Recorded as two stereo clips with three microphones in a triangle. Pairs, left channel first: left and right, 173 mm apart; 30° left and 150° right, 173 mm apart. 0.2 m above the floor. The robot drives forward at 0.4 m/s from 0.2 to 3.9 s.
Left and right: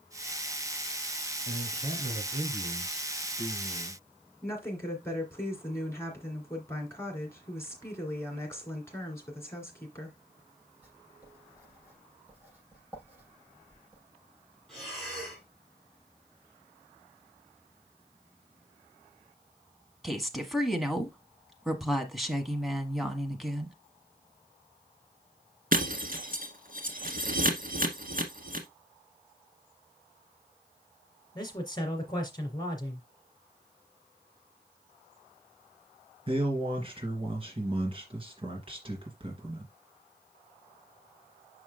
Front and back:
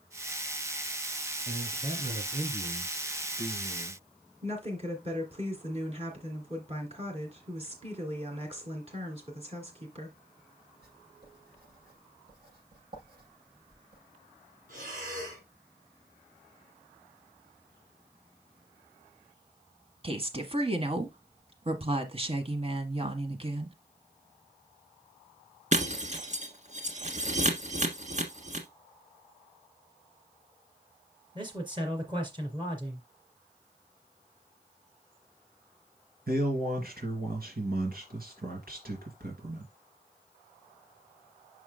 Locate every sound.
1.5 s a man speaking: 115° right, 1.6 m; by 4.0 s 145° right, 2 m
4.4 s a woman speaking: 165° left, 3 m
10.8 s writing: 170° right, 6 m
14.7 s breathing: 175° left, 4 m
20.0 s a woman speaking: straight behind, 1.4 m
25.7 s breaking glass: 110° right, 1.6 m
31.4 s a man speaking: 150° left, 2.5 m
36.3 s a man speaking: 145° right, 2.5 m